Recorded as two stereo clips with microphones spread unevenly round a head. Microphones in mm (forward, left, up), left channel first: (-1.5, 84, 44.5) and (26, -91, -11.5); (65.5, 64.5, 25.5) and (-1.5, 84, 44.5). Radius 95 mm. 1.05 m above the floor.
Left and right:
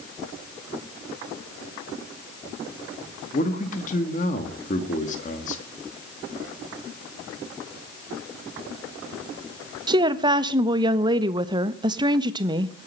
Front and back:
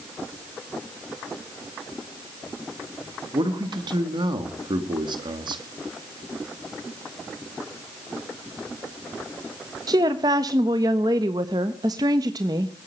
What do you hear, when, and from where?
3.3 s a man speaking: 155° left, 2.5 m
9.9 s a woman speaking: 140° right, 1.1 m